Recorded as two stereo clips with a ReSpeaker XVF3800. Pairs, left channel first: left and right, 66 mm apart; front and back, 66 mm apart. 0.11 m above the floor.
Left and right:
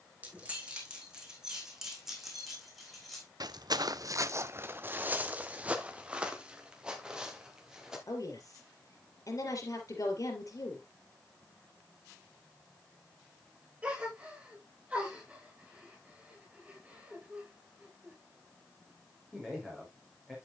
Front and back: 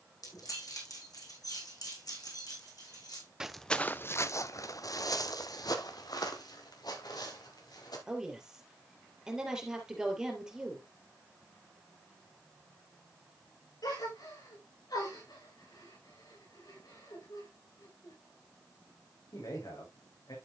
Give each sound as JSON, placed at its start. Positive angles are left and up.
{"t": 0.2, "sound": "keys jangling", "azimuth_deg": -20, "distance_m": 4.0}
{"t": 3.4, "sound": "footsteps", "azimuth_deg": -100, "distance_m": 0.6}
{"t": 8.1, "sound": "a woman speaking", "azimuth_deg": 100, "distance_m": 3.0}
{"t": 13.8, "sound": "a gasp", "azimuth_deg": -15, "distance_m": 7.0}
{"t": 19.3, "sound": "a man speaking", "azimuth_deg": 5, "distance_m": 6.5}